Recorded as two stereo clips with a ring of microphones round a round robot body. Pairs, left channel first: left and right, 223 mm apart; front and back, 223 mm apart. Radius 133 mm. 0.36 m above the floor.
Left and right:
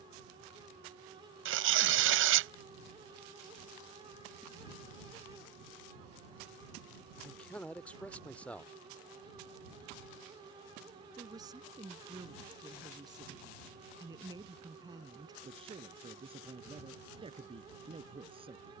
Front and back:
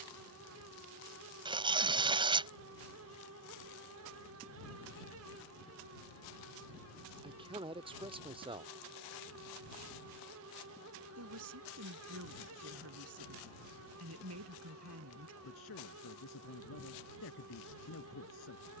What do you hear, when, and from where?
1.4 s tearing paper: 110° right
7.2 s a man speaking: 165° left
11.2 s a woman speaking: 165° right
15.4 s a man speaking: 25° right